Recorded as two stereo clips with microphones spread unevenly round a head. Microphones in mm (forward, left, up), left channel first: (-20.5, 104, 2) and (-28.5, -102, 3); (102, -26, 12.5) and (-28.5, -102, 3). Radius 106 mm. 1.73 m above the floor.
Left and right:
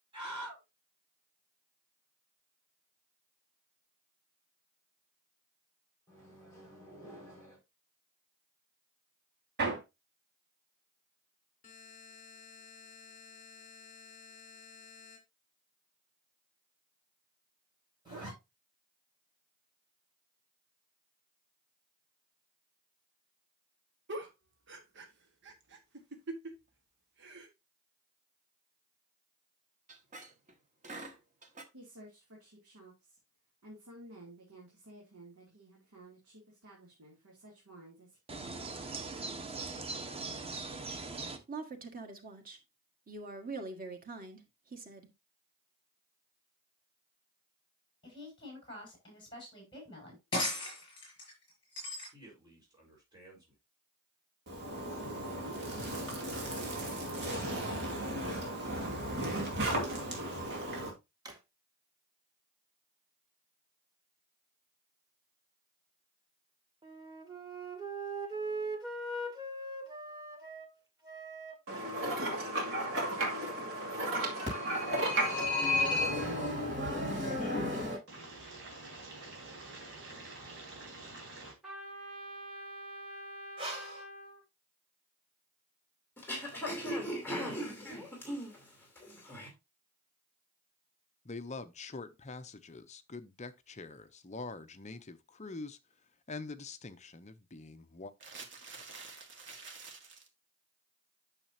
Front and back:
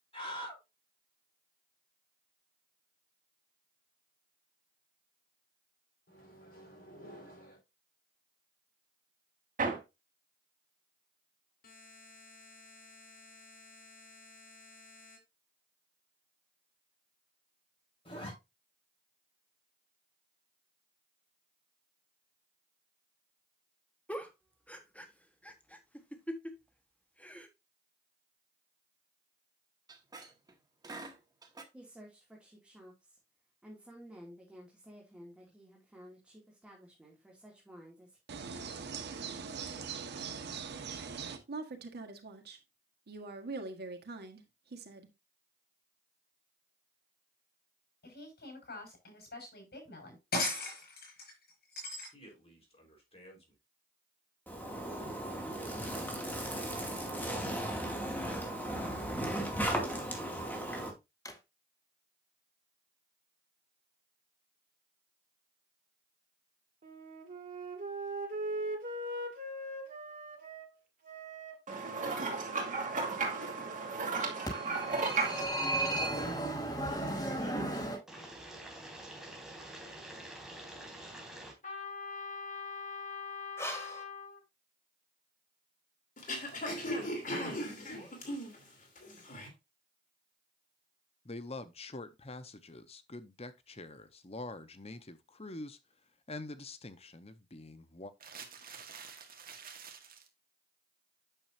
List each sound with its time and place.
0.1 s a scream: 20° right, 7 m
6.1 s a microwave: 10° left, 5.5 m
9.6 s hammering: 125° right, 3.5 m
11.6 s a buzzer: 35° left, 2.5 m
18.1 s a zipper: 20° right, 6 m
24.1 s a giggle: 50° right, 1.5 m
29.9 s a squeak: 100° right, 1.4 m
31.7 s a woman speaking: 65° right, 2.5 m
38.3 s a bird: 155° right, 1.1 m
41.5 s a woman speaking: 140° right, 1.8 m
48.0 s a woman speaking: 20° left, 6 m
50.3 s breaking glass: 20° left, 5.5 m
52.1 s a man speaking: 20° right, 4.5 m
54.5 s a zipper: 50° right, 2.5 m
61.2 s a drawer: 25° right, 1.1 m
66.8 s a flute: 160° right, 1.7 m
71.7 s dishes clattering: 115° right, 2.5 m
74.5 s a phone ringing: 35° right, 6 m
78.1 s boiling: 60° right, 3.5 m
81.6 s a trumpet: 5° right, 4 m
83.6 s breathing: 35° right, 2 m
86.2 s throat clearing: 5° left, 3 m
91.2 s a man speaking: 45° left, 0.6 m
98.2 s crumpling: 125° right, 1.8 m